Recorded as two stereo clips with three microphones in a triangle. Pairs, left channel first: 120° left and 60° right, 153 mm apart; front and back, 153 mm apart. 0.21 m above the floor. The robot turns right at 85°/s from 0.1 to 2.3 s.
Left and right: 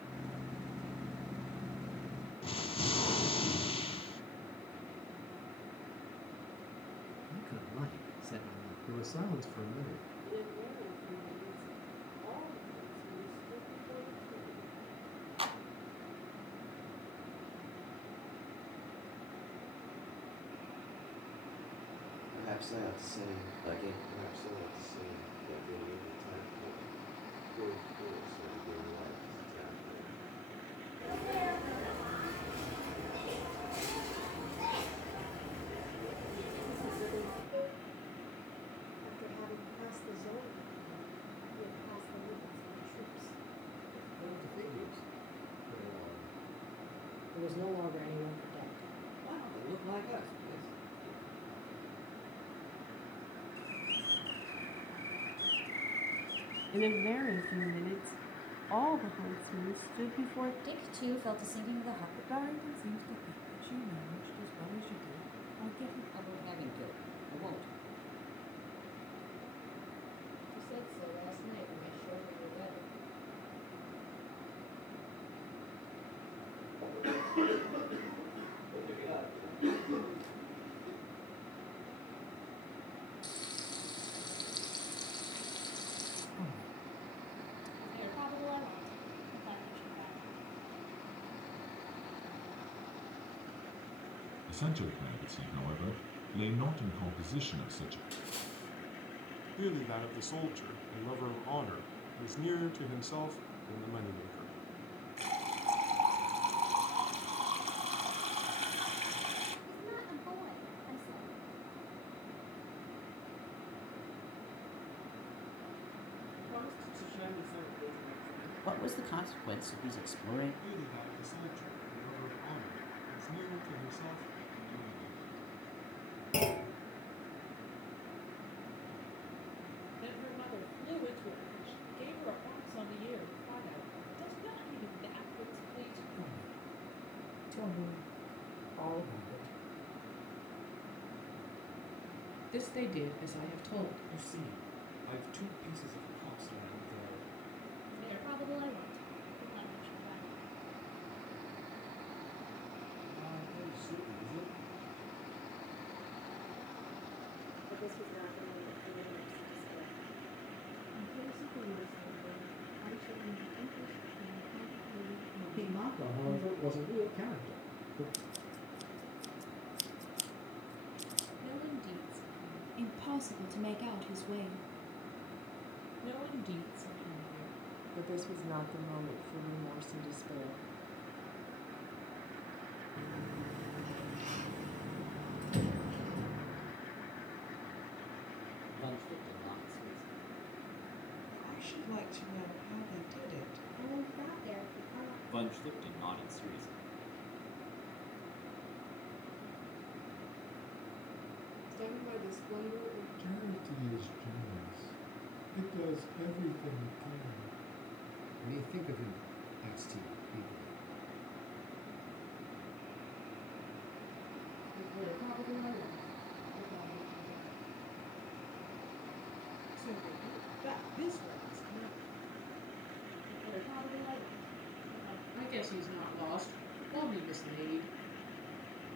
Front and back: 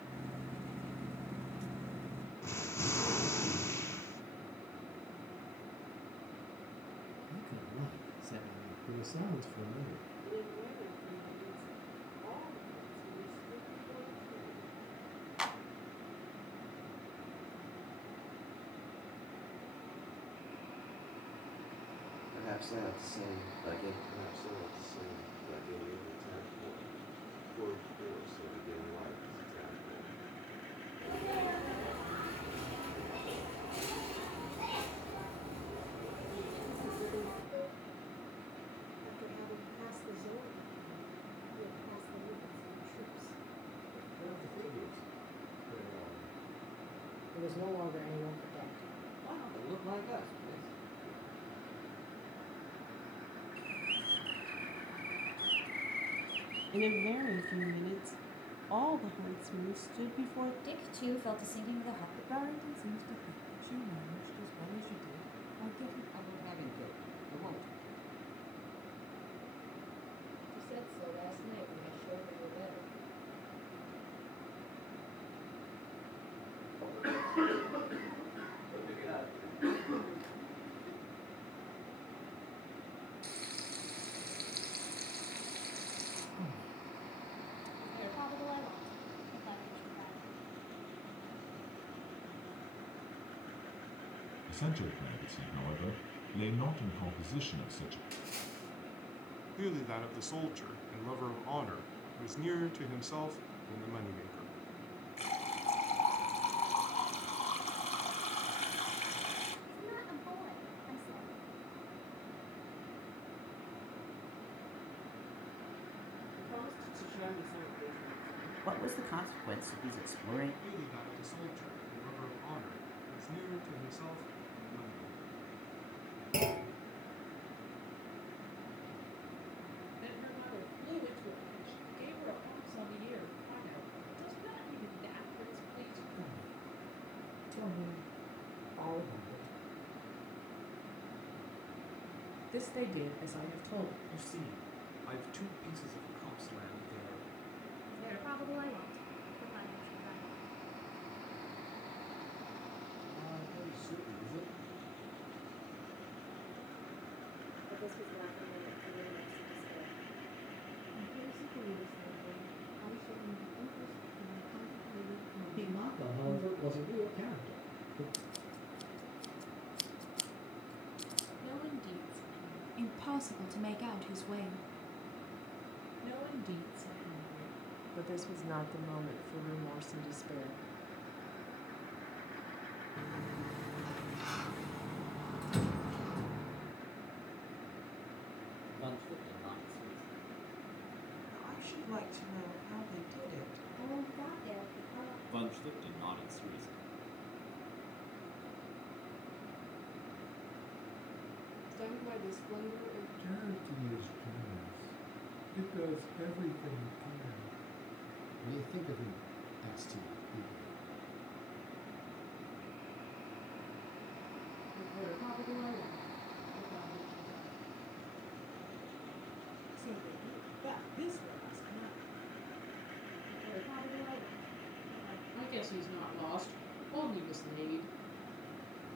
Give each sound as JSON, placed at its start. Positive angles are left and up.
{"t": 2.4, "sound": "an explosion", "azimuth_deg": 70, "distance_m": 0.6}
{"t": 7.3, "sound": "a man speaking", "azimuth_deg": -155, "distance_m": 1.8}
{"t": 8.9, "sound": "a man speaking", "azimuth_deg": 180, "distance_m": 2.5}
{"t": 10.2, "sound": "a woman speaking", "azimuth_deg": -115, "distance_m": 5.0}
{"t": 15.4, "sound": "a clap", "azimuth_deg": -95, "distance_m": 1.4}
{"t": 22.3, "sound": "a man speaking", "azimuth_deg": -100, "distance_m": 6.0}
{"t": 24.0, "sound": "a man speaking", "azimuth_deg": -95, "distance_m": 6.0}
{"t": 31.0, "sound": "a sneeze", "azimuth_deg": -125, "distance_m": 4.5}
{"t": 37.5, "sound": "dishes clattering", "azimuth_deg": -100, "distance_m": 5.5}
{"t": 39.0, "sound": "a woman speaking", "azimuth_deg": 155, "distance_m": 5.0}
{"t": 44.2, "sound": "a man speaking", "azimuth_deg": -75, "distance_m": 3.5}
{"t": 47.3, "sound": "a man speaking", "azimuth_deg": -110, "distance_m": 5.5}
{"t": 49.2, "sound": "a man speaking", "azimuth_deg": -100, "distance_m": 5.5}
{"t": 53.6, "sound": "a bird", "azimuth_deg": -170, "distance_m": 0.9}
{"t": 56.7, "sound": "a woman speaking", "azimuth_deg": -170, "distance_m": 1.3}
{"t": 60.6, "sound": "a woman speaking", "azimuth_deg": -25, "distance_m": 1.1}
{"t": 62.2, "sound": "a woman speaking", "azimuth_deg": -125, "distance_m": 1.2}
{"t": 66.1, "sound": "a man speaking", "azimuth_deg": -115, "distance_m": 2.0}
{"t": 70.5, "sound": "a woman speaking", "azimuth_deg": 150, "distance_m": 4.5}
{"t": 76.8, "sound": "a cough", "azimuth_deg": -100, "distance_m": 4.0}
{"t": 83.2, "sound": "frying", "azimuth_deg": 180, "distance_m": 1.3}
{"t": 86.4, "sound": "a man speaking", "azimuth_deg": 175, "distance_m": 1.3}
{"t": 87.8, "sound": "a woman speaking", "azimuth_deg": -45, "distance_m": 1.8}
{"t": 94.5, "sound": "a man speaking", "azimuth_deg": -35, "distance_m": 1.5}
{"t": 98.1, "sound": "a splash", "azimuth_deg": 170, "distance_m": 3.5}
{"t": 99.6, "sound": "a man speaking", "azimuth_deg": 95, "distance_m": 1.2}
{"t": 105.2, "sound": "a running tap", "azimuth_deg": -30, "distance_m": 1.2}
{"t": 109.7, "sound": "a woman speaking", "azimuth_deg": -115, "distance_m": 1.7}
{"t": 116.4, "sound": "a woman speaking", "azimuth_deg": -115, "distance_m": 4.5}
{"t": 118.7, "sound": "a man speaking", "azimuth_deg": 115, "distance_m": 1.2}
{"t": 120.6, "sound": "a man speaking", "azimuth_deg": 95, "distance_m": 2.5}
{"t": 126.3, "sound": "a clunk", "azimuth_deg": 155, "distance_m": 1.3}
{"t": 130.0, "sound": "a woman speaking", "azimuth_deg": 165, "distance_m": 4.5}
{"t": 136.1, "sound": "a man speaking", "azimuth_deg": 145, "distance_m": 3.5}
{"t": 142.5, "sound": "a woman speaking", "azimuth_deg": 105, "distance_m": 3.0}
{"t": 144.1, "sound": "a man speaking", "azimuth_deg": -85, "distance_m": 2.5}
{"t": 147.9, "sound": "a woman speaking", "azimuth_deg": -105, "distance_m": 2.0}
{"t": 153.1, "sound": "a man speaking", "azimuth_deg": -80, "distance_m": 1.5}
{"t": 157.7, "sound": "a woman speaking", "azimuth_deg": 135, "distance_m": 4.5}
{"t": 160.9, "sound": "a woman speaking", "azimuth_deg": -115, "distance_m": 1.8}
{"t": 165.6, "sound": "a man speaking", "azimuth_deg": -135, "distance_m": 3.0}
{"t": 168.1, "sound": "scissors", "azimuth_deg": -85, "distance_m": 0.8}
{"t": 171.4, "sound": "a woman speaking", "azimuth_deg": -60, "distance_m": 2.5}
{"t": 172.8, "sound": "a woman speaking", "azimuth_deg": -95, "distance_m": 2.5}
{"t": 176.0, "sound": "a woman speaking", "azimuth_deg": 170, "distance_m": 3.5}
{"t": 177.9, "sound": "a woman speaking", "azimuth_deg": -95, "distance_m": 1.6}
{"t": 183.0, "sound": "a sliding door", "azimuth_deg": -90, "distance_m": 0.8}
{"t": 188.7, "sound": "a man speaking", "azimuth_deg": 130, "distance_m": 3.5}
{"t": 191.3, "sound": "a woman speaking", "azimuth_deg": 110, "distance_m": 2.5}
{"t": 193.8, "sound": "a woman speaking", "azimuth_deg": -70, "distance_m": 5.0}
{"t": 195.3, "sound": "a man speaking", "azimuth_deg": 150, "distance_m": 2.5}
{"t": 201.7, "sound": "a woman speaking", "azimuth_deg": -95, "distance_m": 4.0}
{"t": 203.2, "sound": "a man speaking", "azimuth_deg": 105, "distance_m": 3.0}
{"t": 208.4, "sound": "a man speaking", "azimuth_deg": -65, "distance_m": 3.0}
{"t": 214.8, "sound": "a woman speaking", "azimuth_deg": -65, "distance_m": 3.0}
{"t": 219.8, "sound": "a woman speaking", "azimuth_deg": 140, "distance_m": 3.5}
{"t": 223.3, "sound": "a woman speaking", "azimuth_deg": -105, "distance_m": 2.5}
{"t": 225.3, "sound": "a woman speaking", "azimuth_deg": -65, "distance_m": 4.5}